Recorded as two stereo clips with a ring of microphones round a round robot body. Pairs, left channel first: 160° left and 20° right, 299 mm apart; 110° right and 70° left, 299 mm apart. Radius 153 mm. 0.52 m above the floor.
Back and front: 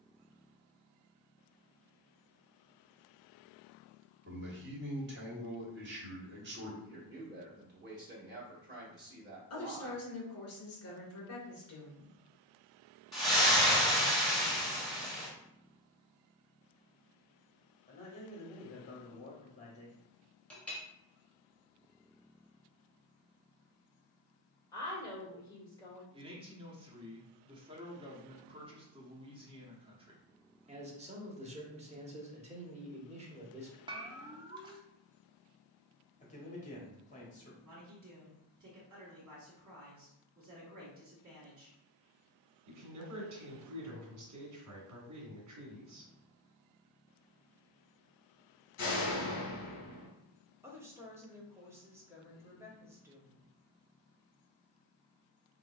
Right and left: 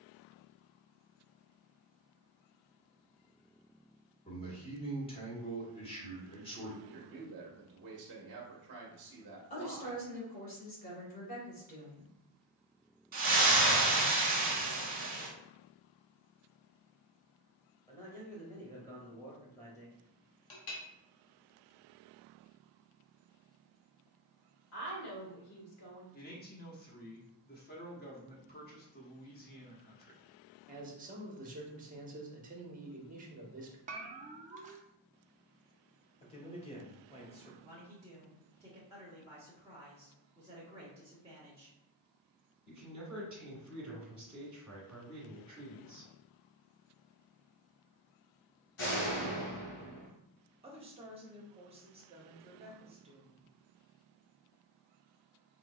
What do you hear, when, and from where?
4.2 s a man speaking: 50° right, 1.4 m
6.8 s a man speaking: 25° left, 1.0 m
9.5 s a woman speaking: 170° right, 2.0 m
13.1 s a splash: 65° left, 1.3 m
17.9 s a man speaking: straight behind, 1.1 m
20.5 s a clink: 115° right, 1.1 m
24.7 s a woman speaking: 130° right, 1.7 m
26.1 s a man speaking: 85° right, 1.1 m
30.7 s a man speaking: 30° left, 0.9 m
33.9 s a bell: 35° left, 0.7 m
36.2 s a man speaking: 165° right, 1.3 m
37.6 s a man speaking: 35° right, 1.7 m
42.7 s a man speaking: 20° right, 2 m
48.8 s a door slam: 165° right, 1.9 m
50.6 s a woman speaking: 45° left, 0.9 m